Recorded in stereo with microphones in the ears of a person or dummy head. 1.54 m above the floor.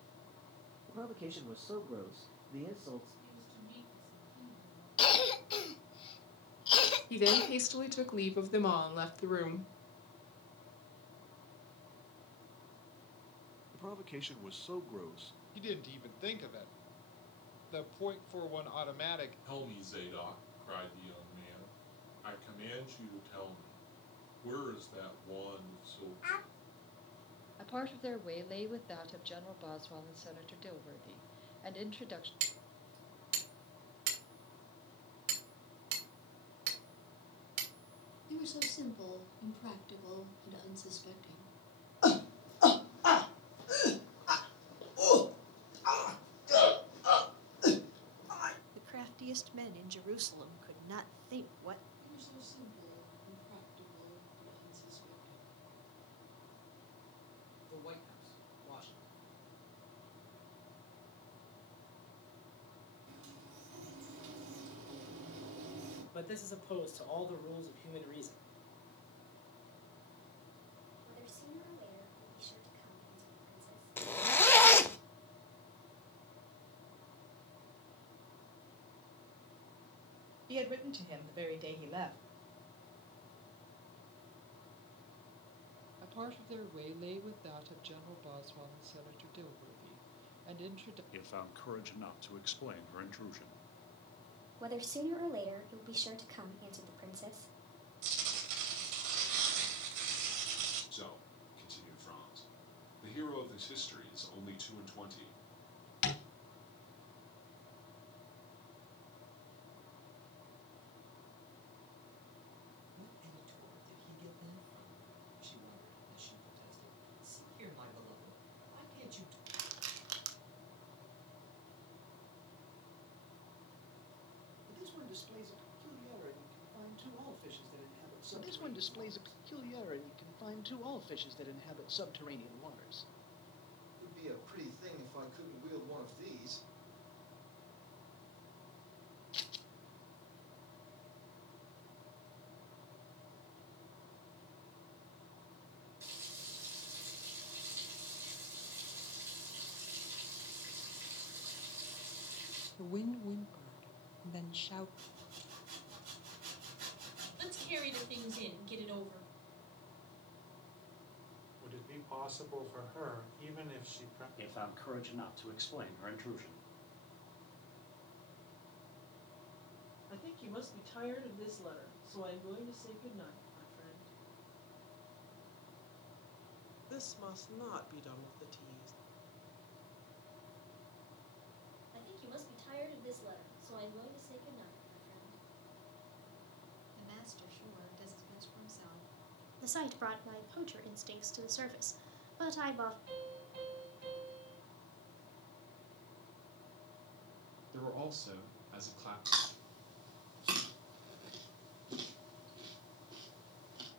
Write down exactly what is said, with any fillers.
The provocation was so gross, the insults... He then hastily took leave of them all and left the room. The provocation was so gross. He didn't even think of it. The point four one automatic... Tell me, Zadok, cried the young man. I command you to tell me. Where is that wand so... A part of their way lay with that of General Boswell and Senator Dilworthy, and introduction... They were so simple, impractical, and unsuspecting. The craftiest men in Jerusalem could not think what... They were so simple, impractical, and unsuspecting. The White House, Washington. But this is opposed to all the rules of human reason. Whether sooner or later, we'll be sure to come into the princess. He had written to him the very day he left. A part of their way lay with that of General Boswell and Senator Dilworthy, and introduced... He had found courage enough to explain her intrusion. Whether sooner or later, it will be sure to come, answered the princess. So, continued Franz, the hero of this history is only two and twenty. What editor did he get that from? She wondered as she protested. See here, my beloved, why can't you... This one displays a peculiarity confined to all fishes that inhabit subterranean This one displays waters. a peculiarity confined to all fishes that inhabit subterranean waters. It would be a pretty thing if I couldn't wield one of these. The wind whimpered, and then shouted. Let's carry the things in and get it over. Would it be possible for her, even if she... He had found courage enough to explain her intrusion. I think you must be tired of this letter, so I'm going to say goodnight, my friend. This must not be done with the teas. I think you must be tired of this letter, so I'm going to say goodnight, my friend. The master sure does as much for himself. The sight brought my poacher instincts to the surface, but I buff. There were also, as a clap.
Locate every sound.
0.9 s a man speaking: 10° right (ahead or behind), 0.9 m
3.2 s a woman speaking: 35° right (ahead or behind), 3.5 m
5.0 s a cough: 30° left (ahead or behind), 0.8 m
7.1 s a woman speaking: 50° left (ahead or behind), 1.2 m
13.7 s a man speaking: centre (ahead or behind), 0.7 m
15.6 s a woman speaking: 45° left (ahead or behind), 0.9 m
19.4 s a man speaking: 45° left (ahead or behind), 3.5 m
26.2 s a child speaking: 35° left (ahead or behind), 0.5 m
27.6 s a woman speaking: 5° left (ahead or behind), 0.8 m
32.4 s hammering: 70° right (ahead or behind), 3 m
38.3 s a woman speaking: 65° left (ahead or behind), 3 m
42.0 s a shout: 65° left (ahead or behind), 1.2 m
48.8 s a woman speaking: 80° right, 0.6 m
52.0 s a woman speaking: 60° right (ahead or behind), 5 m
57.7 s a man speaking: 50° left (ahead or behind), 5 m
63.1 s a sliding door: 75° right (ahead or behind), 2 m
66.1 s a man speaking: 40° left (ahead or behind), 1.3 m
71.0 s a woman speaking: 50° right (ahead or behind), 6 m
74.0 s a zipper: 15° left (ahead or behind), 0.5 m
80.5 s a woman speaking: 20° right (ahead or behind), 1.5 m
86.0 s a woman speaking: 35° right (ahead or behind), 0.7 m
91.1 s a man speaking: 70° left (ahead or behind), 0.8 m
94.6 s a woman speaking: 20° right (ahead or behind), 1.2 m
98.0 s tearing paper: 70° right (ahead or behind), 3 m
100.9 s a man speaking: 25° left (ahead or behind), 2.5 m
106.0 s tapping: 65° left (ahead or behind), 2.5 m
113.0 s a man speaking: 40° right (ahead or behind), 5.5 m
119.5 s crushing: 75° right (ahead or behind), 1.3 m
124.7 s a man speaking: 40° right (ahead or behind), 2.5 m
128.3 s a man speaking: 25° left (ahead or behind), 0.7 m
134.0 s a man speaking: 75° right (ahead or behind), 4 m
139.3 s scissors: 30° left (ahead or behind), 0.8 m
146.0 s a running tap: 15° right (ahead or behind), 4 m
152.8 s a woman speaking: 30° left (ahead or behind), 0.6 m
155.0 s sawing: 45° right (ahead or behind), 5.5 m
157.4 s a woman speaking: 65° right (ahead or behind), 2 m
161.6 s a man speaking: 10° right (ahead or behind), 2 m
164.4 s a man speaking: 20° left (ahead or behind), 1.7 m
170.1 s a woman speaking: 15° left (ahead or behind), 2.5 m
176.9 s a woman speaking: 75° left (ahead or behind), 1.1 m
181.9 s a woman speaking: 45° right (ahead or behind), 5 m
187.0 s a woman speaking: 80° right, 2 m
189.6 s a woman speaking: 65° right (ahead or behind), 1.1 m
193.1 s a piano: 55° right (ahead or behind), 6 m
197.7 s a man speaking: 80° right, 1.2 m
199.2 s chewing: 20° right (ahead or behind), 1.7 m